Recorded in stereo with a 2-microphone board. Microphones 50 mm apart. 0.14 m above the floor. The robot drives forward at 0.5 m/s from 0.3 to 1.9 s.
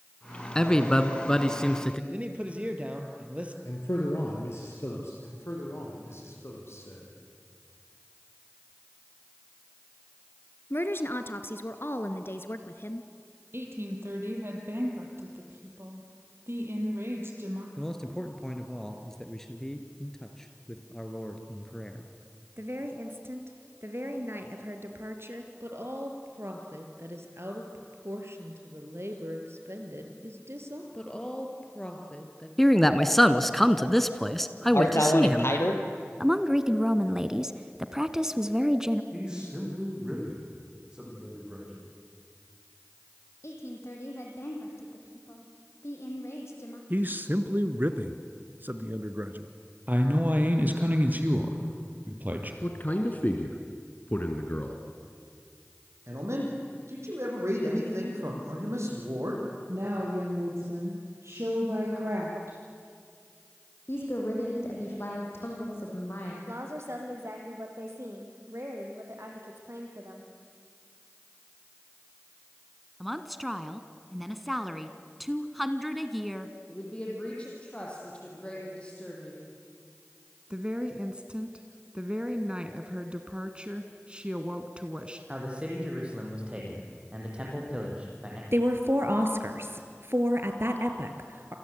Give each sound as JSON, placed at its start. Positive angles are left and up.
{"t": 0.6, "sound": "a man speaking", "side_deg": 15, "distance_m": 1.4}
{"t": 2.1, "sound": "a man speaking", "side_deg": -25, "distance_m": 3.0}
{"t": 3.6, "sound": "a man speaking", "side_deg": 65, "distance_m": 3.5}
{"t": 5.2, "sound": "a man speaking", "side_deg": 65, "distance_m": 7.5}
{"t": 10.7, "sound": "a woman speaking", "side_deg": 55, "distance_m": 1.7}
{"t": 13.5, "sound": "a woman speaking", "side_deg": -55, "distance_m": 5.0}
{"t": 17.8, "sound": "a man speaking", "side_deg": 10, "distance_m": 2.5}
{"t": 22.6, "sound": "a woman speaking", "side_deg": -55, "distance_m": 2.5}
{"t": 25.6, "sound": "a woman speaking", "side_deg": -65, "distance_m": 3.5}
{"t": 30.9, "sound": "a woman speaking", "side_deg": 20, "distance_m": 3.0}
{"t": 32.6, "sound": "a man speaking", "side_deg": 5, "distance_m": 1.2}
{"t": 34.7, "sound": "a man speaking", "side_deg": 60, "distance_m": 3.5}
{"t": 36.2, "sound": "a woman speaking", "side_deg": -10, "distance_m": 1.1}
{"t": 39.1, "sound": "a man speaking", "side_deg": -15, "distance_m": 9.0}
{"t": 43.4, "sound": "a woman speaking", "side_deg": 75, "distance_m": 5.5}
{"t": 46.9, "sound": "a man speaking", "side_deg": -45, "distance_m": 1.7}
{"t": 49.9, "sound": "a man speaking", "side_deg": -35, "distance_m": 3.0}
{"t": 52.6, "sound": "a man speaking", "side_deg": 35, "distance_m": 1.9}
{"t": 56.1, "sound": "a man speaking", "side_deg": -75, "distance_m": 7.5}
{"t": 59.7, "sound": "a woman speaking", "side_deg": -70, "distance_m": 4.5}
{"t": 63.9, "sound": "a woman speaking", "side_deg": 55, "distance_m": 6.0}
{"t": 66.5, "sound": "a woman speaking", "side_deg": -65, "distance_m": 4.5}
{"t": 73.0, "sound": "a woman speaking", "side_deg": 0, "distance_m": 1.4}
{"t": 76.7, "sound": "a woman speaking", "side_deg": 25, "distance_m": 6.0}
{"t": 80.5, "sound": "a woman speaking", "side_deg": -20, "distance_m": 1.3}
{"t": 85.3, "sound": "a man speaking", "side_deg": -25, "distance_m": 6.5}
{"t": 88.5, "sound": "a woman speaking", "side_deg": -55, "distance_m": 2.5}